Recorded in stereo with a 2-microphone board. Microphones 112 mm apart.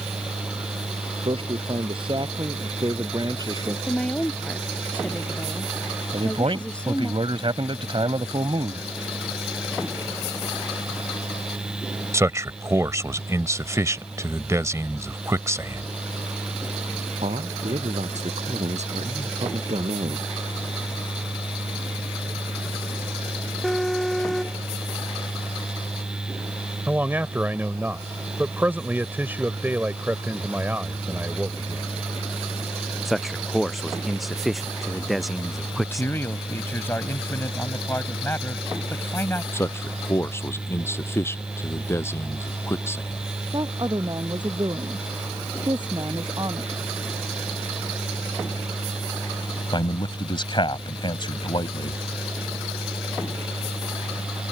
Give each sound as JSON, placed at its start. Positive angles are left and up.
{"t": 1.2, "sound": "a man speaking", "side_deg": -55}
{"t": 3.9, "sound": "a woman speaking", "side_deg": 10}
{"t": 6.1, "sound": "a man speaking", "side_deg": -50}
{"t": 12.1, "sound": "a man speaking", "side_deg": -25}
{"t": 17.2, "sound": "a man speaking", "side_deg": -85}
{"t": 23.6, "sound": "an alarm", "side_deg": 5}
{"t": 26.9, "sound": "a man speaking", "side_deg": -15}
{"t": 33.0, "sound": "a man speaking", "side_deg": 0}
{"t": 35.8, "sound": "a man speaking", "side_deg": 20}
{"t": 39.5, "sound": "a man speaking", "side_deg": 20}
{"t": 43.5, "sound": "a woman speaking", "side_deg": -40}
{"t": 49.7, "sound": "a man speaking", "side_deg": 45}